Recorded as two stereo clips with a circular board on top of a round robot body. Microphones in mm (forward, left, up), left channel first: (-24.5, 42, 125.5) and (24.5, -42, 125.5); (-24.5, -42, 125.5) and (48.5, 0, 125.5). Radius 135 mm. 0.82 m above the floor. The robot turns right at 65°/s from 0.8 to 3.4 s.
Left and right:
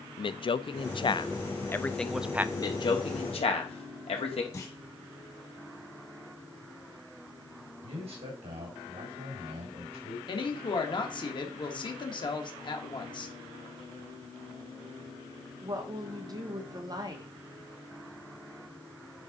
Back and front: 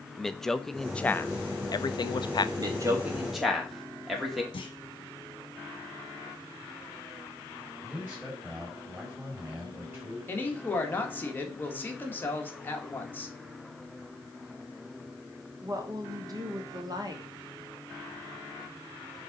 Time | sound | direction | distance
0.2 | a man speaking | 125° left | 0.7 m
2.5 | a man speaking | 65° left | 2 m
4.5 | a clunk | straight behind | 1.5 m
7.8 | a man speaking | 40° right | 5.5 m
10.3 | a woman speaking | 145° left | 1.9 m
15.6 | a woman speaking | 10° right | 1.9 m